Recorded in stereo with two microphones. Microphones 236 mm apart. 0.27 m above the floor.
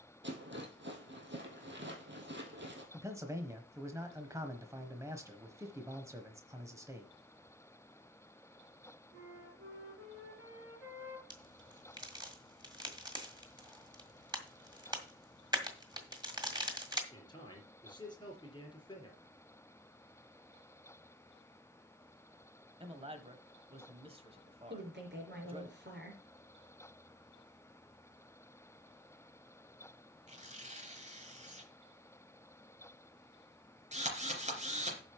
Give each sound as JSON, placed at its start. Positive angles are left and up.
{"t": 0.2, "sound": "a rattle", "side_deg": -50, "distance_m": 2.0}
{"t": 2.9, "sound": "a man speaking", "side_deg": -10, "distance_m": 1.1}
{"t": 9.1, "sound": "a flute", "side_deg": -70, "distance_m": 4.5}
{"t": 11.3, "sound": "a crack", "side_deg": -20, "distance_m": 1.7}
{"t": 17.1, "sound": "a man speaking", "side_deg": 20, "distance_m": 3.5}
{"t": 22.8, "sound": "a man speaking", "side_deg": -25, "distance_m": 1.3}
{"t": 24.7, "sound": "a woman speaking", "side_deg": -45, "distance_m": 4.0}
{"t": 30.3, "sound": "tearing paper", "side_deg": -30, "distance_m": 1.7}
{"t": 33.9, "sound": "a drill", "side_deg": -30, "distance_m": 3.0}